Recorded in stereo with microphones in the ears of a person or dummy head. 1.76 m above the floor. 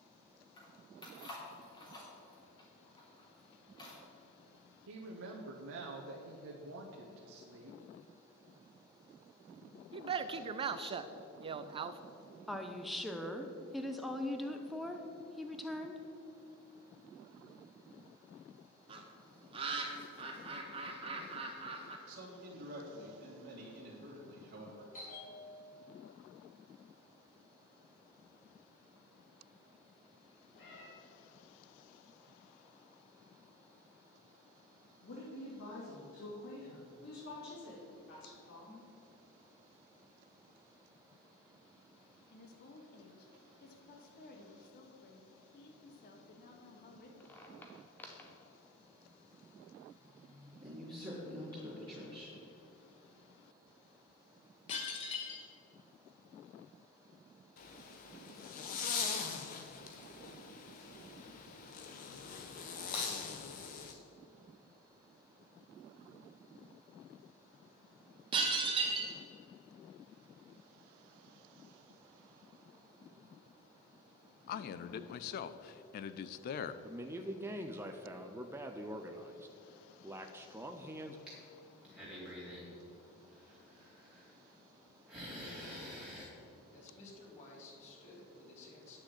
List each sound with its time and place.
0.6 s keys jangling: 30° left (ahead or behind), 3 m
4.9 s a woman speaking: 75° right (ahead or behind), 1.2 m
9.9 s a man speaking: 30° right (ahead or behind), 0.6 m
12.5 s a woman speaking: centre (ahead or behind), 0.8 m
18.9 s a bird: 30° right (ahead or behind), 1.4 m
22.1 s a man speaking: 60° right (ahead or behind), 2.5 m
24.9 s a bell: 50° left (ahead or behind), 3.5 m
30.6 s a cat meowing: 75° left (ahead or behind), 3 m
35.0 s a woman speaking: 80° left, 3 m
37.0 s a woman speaking: 70° left (ahead or behind), 4.5 m
42.3 s a woman speaking: 55° left (ahead or behind), 2.0 m
47.2 s a squeak: 10° left (ahead or behind), 0.9 m
50.6 s a woman speaking: 20° right (ahead or behind), 3 m
54.7 s dishes clattering: 40° left (ahead or behind), 1.1 m
57.6 s a zipper: 45° left (ahead or behind), 0.8 m
62.9 s breaking glass: 35° left (ahead or behind), 2 m
68.3 s dishes clattering: 30° right (ahead or behind), 1.3 m
74.5 s a man speaking: 50° left (ahead or behind), 0.6 m
76.8 s a man speaking: 15° right (ahead or behind), 0.5 m
81.3 s breathing: centre (ahead or behind), 3.5 m
86.7 s a man speaking: 35° left (ahead or behind), 3.5 m